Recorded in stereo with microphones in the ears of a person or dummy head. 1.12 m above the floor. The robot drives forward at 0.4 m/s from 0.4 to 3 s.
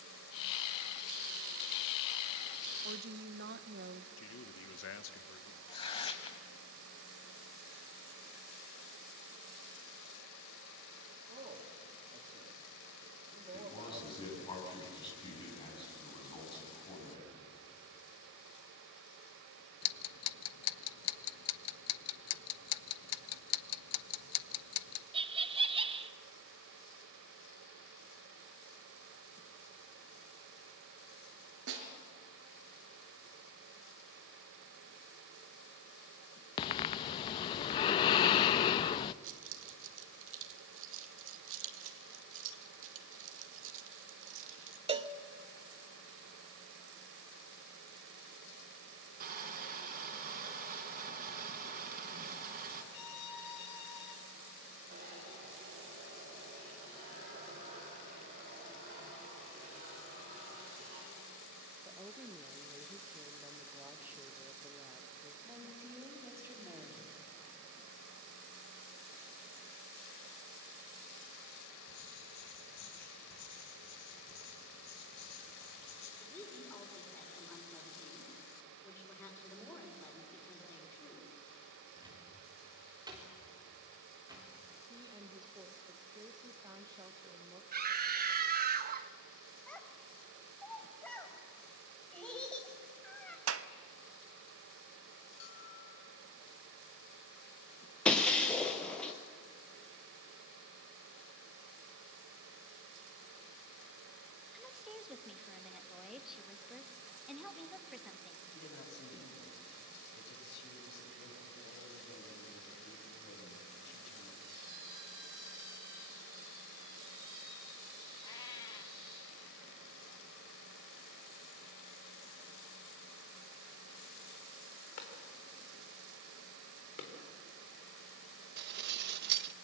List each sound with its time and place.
2.8 s a woman speaking: 60° right (ahead or behind), 1.0 m
4.2 s a man speaking: 65° left (ahead or behind), 1.3 m
5.7 s tearing paper: 30° left (ahead or behind), 1.8 m
11.3 s a man speaking: 40° right (ahead or behind), 2.5 m
13.5 s a man speaking: 25° left (ahead or behind), 7.5 m
19.8 s ticking: 75° left (ahead or behind), 1.0 m
25.1 s laughter: 30° right (ahead or behind), 1.4 m
31.7 s a snare drum: 75° right (ahead or behind), 3.5 m
36.6 s breathing: 30° left (ahead or behind), 0.5 m
39.2 s keys jangling: 70° right (ahead or behind), 1.8 m
44.9 s a cowbell: 25° right (ahead or behind), 0.7 m
49.2 s crushing: 50° right (ahead or behind), 3 m
52.9 s a violin: 65° left (ahead or behind), 5 m
54.9 s a zipper: 45° right (ahead or behind), 5 m
61.8 s a woman speaking: 10° right (ahead or behind), 0.8 m
65.4 s a woman speaking: 15° right (ahead or behind), 3.5 m
71.9 s writing: 65° left (ahead or behind), 6 m
76.2 s a woman speaking: 15° left (ahead or behind), 4.5 m
82.0 s a cupboard door: 20° right (ahead or behind), 3.5 m
84.9 s a woman speaking: 20° right (ahead or behind), 1.2 m
87.7 s a scream: 45° right (ahead or behind), 0.9 m
89.7 s a child speaking: 10° left (ahead or behind), 3.5 m
93.5 s a clap: 70° right (ahead or behind), 0.8 m
95.4 s a bell: 60° left (ahead or behind), 8 m
98.0 s breaking glass: 10° left (ahead or behind), 1.4 m
104.5 s a woman speaking: 5° right (ahead or behind), 1.6 m
108.5 s a man speaking: 60° left (ahead or behind), 6 m
114.4 s a squeak: 65° right (ahead or behind), 9 m
118.2 s a cat meowing: 20° left (ahead or behind), 1.3 m
125.0 s a clap: 45° left (ahead or behind), 3.5 m
128.6 s dishes clattering: 60° right (ahead or behind), 0.7 m